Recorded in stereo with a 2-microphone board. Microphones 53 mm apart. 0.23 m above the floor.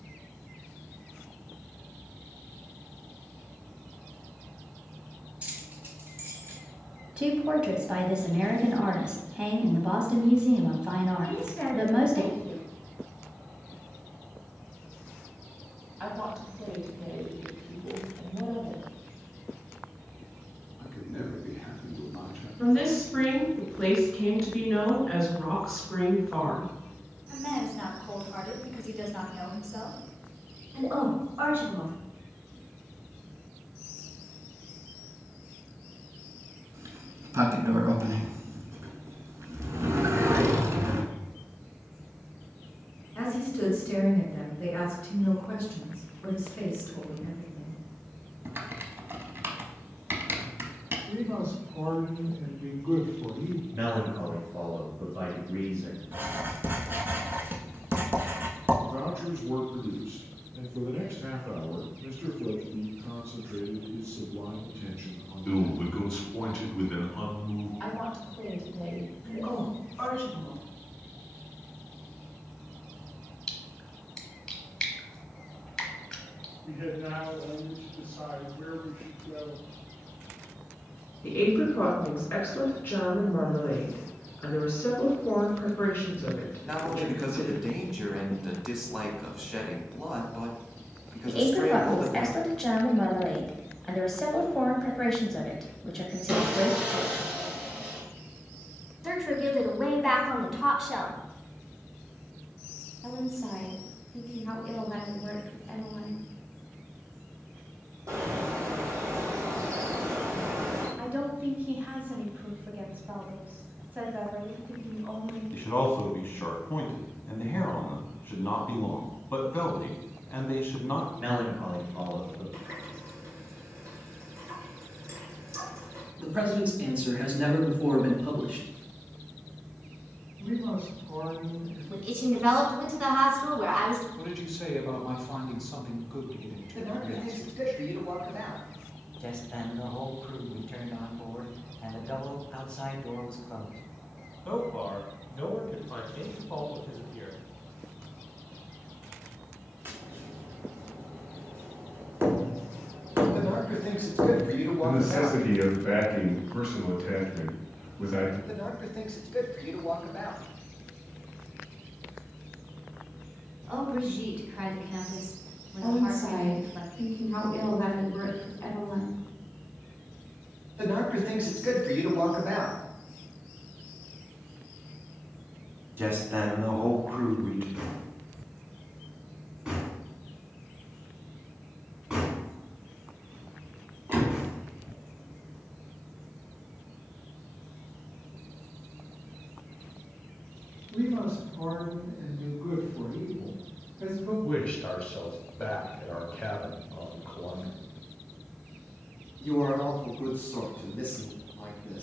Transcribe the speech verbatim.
Two portraits by this American artist hang in the Boston Museum of Fine Arts. The most Thank you. I want to play together with the people, and what of it? I could never be happy without you. From this spring, the place came to be known as Rock Spring Farm. A man is not cold-hearted because he does not know himself. And oh, Archibald. Pocket door opening. As he stood staring at them, they asked him no questions, for his face told them everything. We must pardon and be good for you. Melancholy followed, but by degrees and... Vouchers were produced, and for the next half hour, Mister Fletcherby concentrated his sublime attention on... No, the ghost pointed with an unmoved... I want to play today. And oh, Archibald. We had now only to decide where we should go. The apricot makes excellent jam and marmalade, and there are several foreign preparations of it. Not only because of the danger and the dislike of shedding blood, but because the apricot makes excellent jam and marmalade, and there are several foreign preparations of it, which are considered great joy. Search revealed it way back on the top shelf. Ellen sighed, thinking how ill that would work with Emmeline. I don't think he has any proof against Baldos, said Beverly, thinking only... They should also be sharp-pointed, and the hair on them should not be long, but velvety, and they should not... Melancholy followed. The President's answer has never before been published. We must pardon... When Itching developed, went to the hospital where I was... What did you say about my finding something good to get into? The doctor thinks it's good for you to walk about. Just then, the whole crew returned on board, and the double outside door was closed. So far, no one can find any fault with his appearance. The doctor thinks it's good for you to walk about. The necessity about. of backing personal attachment was I. The doctor thinks it's good for you to walk about. Oh, Brigitte, cried the Countess, with a heart sighed, thinking how ill that would work with Evelyn. The doctor thinks it's good for you to walk about. Just then, the whole crew reached. We must pardon and do good for evil, as bewitched ourselves back at our cabin on Columbia. You are an awful good sort to listen like this.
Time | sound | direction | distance
5.4 | keys jangling | 25° right (ahead or behind) | 0.8 m
7.2 | a woman speaking | 20° right (ahead or behind) | 1.1 m
11.2 | a woman speaking | 30° left (ahead or behind) | 1.3 m
16.0 | a woman speaking | 5° right (ahead or behind) | 1.4 m
20.8 | a man speaking | 5° left (ahead or behind) | 1.6 m
22.6 | a woman speaking | centre (ahead or behind) | 2.5 m
27.3 | a woman speaking | 10° right (ahead or behind) | 1.2 m
30.7 | a woman speaking | 40° right (ahead or behind) | 1.6 m
36.7 | a sliding door | 70° right (ahead or behind) | 0.6 m
43.1 | a woman speaking | 15° left (ahead or behind) | 2 m
48.5 | typing on a keyboard | 45° right (ahead or behind) | 0.6 m
51.1 | a man speaking | 45° right (ahead or behind) | 2 m
53.7 | a man speaking | 60° right (ahead or behind) | 2 m
56.1 | writing | 45° right (ahead or behind) | 0.8 m
58.8 | a man speaking | 55° right (ahead or behind) | 2.5 m
65.5 | a man speaking | 10° left (ahead or behind) | 2 m
67.8 | a woman speaking | 10° left (ahead or behind) | 1.9 m
69.2 | a woman speaking | 15° left (ahead or behind) | 2 m
73.5 | a splash | 10° left (ahead or behind) | 1.0 m
76.6 | a man speaking | 35° right (ahead or behind) | 1.9 m
81.2 | a woman speaking | 40° left (ahead or behind) | 2 m
86.6 | a man speaking | 5° right (ahead or behind) | 1.0 m
91.3 | a woman speaking | 5° left (ahead or behind) | 0.9 m
96.3 | sawing | 25° right (ahead or behind) | 1.6 m
99.0 | a woman speaking | 5° right (ahead or behind) | 1.3 m
103.0 | a woman speaking | centre (ahead or behind) | 1.2 m
108.1 | a bird | 65° right (ahead or behind) | 2 m
111.0 | a woman speaking | 30° right (ahead or behind) | 1.2 m
115.5 | a man speaking | 35° left (ahead or behind) | 1.2 m
121.2 | a man speaking | 25° right (ahead or behind) | 1.8 m
122.5 | a running tap | 60° right (ahead or behind) | 2 m
126.2 | a man speaking | 25° right (ahead or behind) | 1.1 m
130.4 | a man speaking | 40° right (ahead or behind) | 1.8 m
131.9 | a woman speaking | 30° right (ahead or behind) | 1.8 m
134.2 | a woman speaking | centre (ahead or behind) | 1.1 m
136.8 | a man speaking | 40° right (ahead or behind) | 1.8 m
139.2 | a man speaking | 20° left (ahead or behind) | 1.0 m
144.4 | a man speaking | 25° left (ahead or behind) | 1.1 m
149.8 | tapping | 45° right (ahead or behind) | 1.1 m
153.3 | a man speaking | 30° left (ahead or behind) | 1.4 m
154.8 | a man speaking | 10° right (ahead or behind) | 1.8 m
158.5 | a man speaking | 20° left (ahead or behind) | 0.9 m
163.7 | a woman speaking | 25° right (ahead or behind) | 1.6 m
165.8 | a woman speaking | 35° left (ahead or behind) | 1.9 m
170.8 | a man speaking | 25° right (ahead or behind) | 1.8 m
176.0 | a man speaking | 45° right (ahead or behind) | 1.6 m
177.7 | knocking | 15° right (ahead or behind) | 1.3 m
184.1 | a door slam | 40° right (ahead or behind) | 1.4 m
190.9 | a man speaking | 40° right (ahead or behind) | 1.3 m
194.4 | a man speaking | 20° left (ahead or behind) | 1.0 m
199.4 | a man speaking | 30° left (ahead or behind) | 1.7 m